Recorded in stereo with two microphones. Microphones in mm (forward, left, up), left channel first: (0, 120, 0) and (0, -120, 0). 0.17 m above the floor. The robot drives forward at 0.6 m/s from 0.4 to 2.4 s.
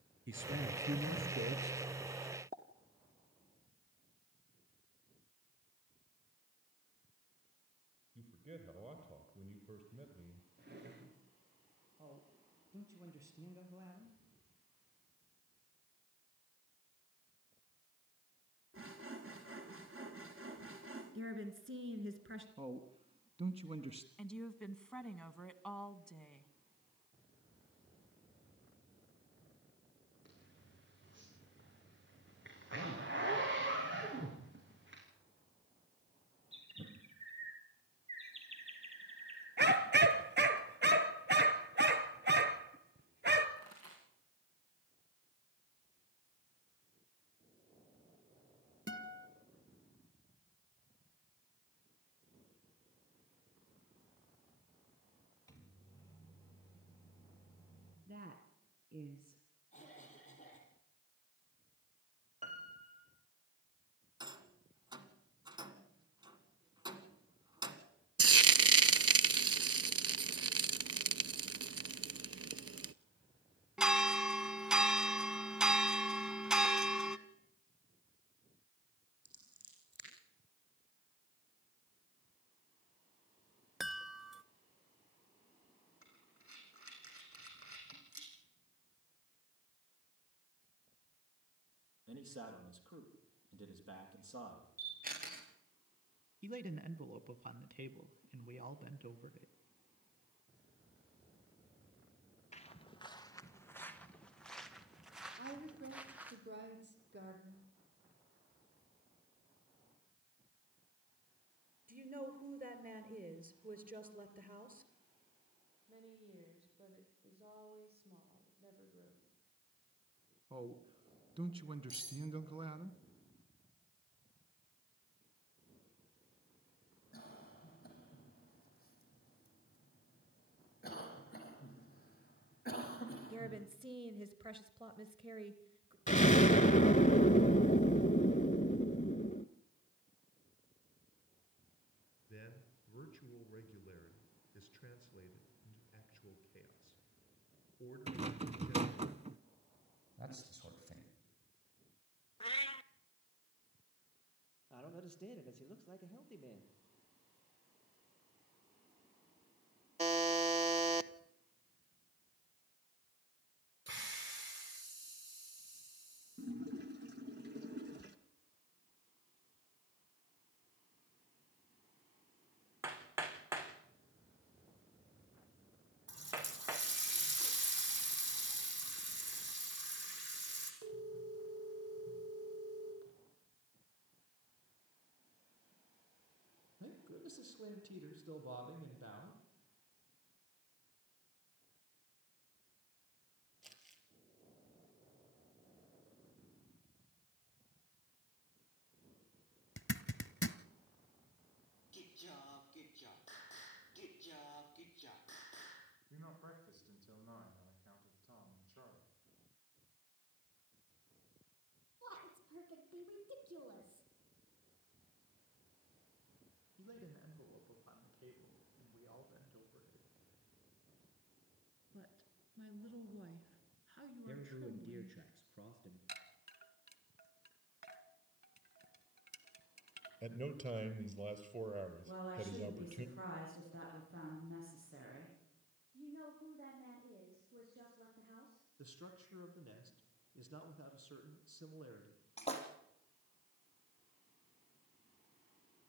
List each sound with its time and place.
0.3 s a man speaking: 55° right (ahead or behind), 3 m; by 1.8 s 65° right (ahead or behind), 3 m
2.5 s a pop: 40° right (ahead or behind), 2 m
8.2 s a man speaking: 30° right (ahead or behind), 3 m
10.6 s a drawer: 45° right (ahead or behind), 6 m
12.0 s a man speaking: 10° right (ahead or behind), 4 m
18.7 s sawing: 60° right (ahead or behind), 6 m
21.1 s a woman speaking: 55° right (ahead or behind), 2.5 m
22.6 s a man speaking: 25° right (ahead or behind), 1.3 m
24.2 s a woman speaking: 5° left (ahead or behind), 1.4 m
30.2 s a zipper: 50° right (ahead or behind), 6.5 m
36.5 s a bird: 25° right (ahead or behind), 4 m
39.6 s a dog barking: 45° right (ahead or behind), 1.7 m
43.6 s a pop: 85° right, 7.5 m
48.9 s a guitar: 50° right (ahead or behind), 1.9 m
55.5 s a microwave: 15° left (ahead or behind), 4 m
58.1 s a woman speaking: 40° right (ahead or behind), 1.8 m
59.7 s a cough: 30° left (ahead or behind), 6 m
62.4 s a piano: 30° right (ahead or behind), 4.5 m
64.2 s a rattle: 20° right (ahead or behind), 1.8 m
68.2 s frying: 75° right (ahead or behind), 0.6 m
73.8 s a bell: centre (ahead or behind), 1.3 m
79.2 s scissors: 50° right (ahead or behind), 9.5 m
83.8 s a chime: centre (ahead or behind), 0.7 m
86.0 s breathing: 65° right (ahead or behind), 6 m
92.1 s a man speaking: 65° right (ahead or behind), 6 m
94.8 s a camera shutter: 35° right (ahead or behind), 9 m
96.4 s a man speaking: 35° right (ahead or behind), 1.3 m
102.5 s footsteps: 30° left (ahead or behind), 1.5 m; by 106.4 s 5° right (ahead or behind), 4 m
105.4 s a woman speaking: 45° right (ahead or behind), 5.5 m
111.9 s a woman speaking: 35° right (ahead or behind), 3.5 m
115.9 s a woman speaking: 25° right (ahead or behind), 7.5 m
120.5 s a man speaking: 20° right (ahead or behind), 1.8 m
121.9 s cutlery clinking: 30° right (ahead or behind), 5.5 m
127.1 s a cough: 40° left (ahead or behind), 9.5 m
133.3 s a woman speaking: 20° right (ahead or behind), 2.5 m
136.1 s an explosion: 30° left (ahead or behind), 0.9 m
142.3 s a man speaking: 40° left (ahead or behind), 2 m
148.1 s a rattle: 25° right (ahead or behind), 0.8 m
150.2 s a man speaking: 45° right (ahead or behind), 7.5 m
152.4 s a cat meowing: 25° left (ahead or behind), 0.5 m
154.7 s a man speaking: 5° left (ahead or behind), 4.5 m
160.0 s a buzzer: 30° right (ahead or behind), 0.6 m
163.9 s a hiss: 50° right (ahead or behind), 7 m
166.4 s a splash: 45° right (ahead or behind), 1.6 m
172.8 s hammering: 10° right (ahead or behind), 4 m
176.1 s a running tap: 50° right (ahead or behind), 6 m
180.8 s a phone ringing: 75° right (ahead or behind), 4.5 m
186.8 s a man speaking: 70° right (ahead or behind), 5.5 m
193.6 s crumpling: centre (ahead or behind), 4.5 m
199.8 s a zipper: 60° left (ahead or behind), 1.1 m
201.9 s singing: 30° left (ahead or behind), 5 m
206.1 s a man speaking: 75° right (ahead or behind), 8 m
212.0 s a woman speaking: 75° right (ahead or behind), 7.5 m
216.8 s a man speaking: 80° right, 5.5 m
221.9 s a woman speaking: 60° right (ahead or behind), 3 m
224.3 s a man speaking: 60° right (ahead or behind), 2.5 m
226.1 s a chime: 45° right (ahead or behind), 1.7 m
230.2 s a man speaking: 30° right (ahead or behind), 3 m
232.1 s a woman speaking: 55° right (ahead or behind), 9 m
235.9 s a woman speaking: 40° right (ahead or behind), 7.5 m
238.8 s a man speaking: 70° right (ahead or behind), 5 m
242.4 s a splash: 25° left (ahead or behind), 4 m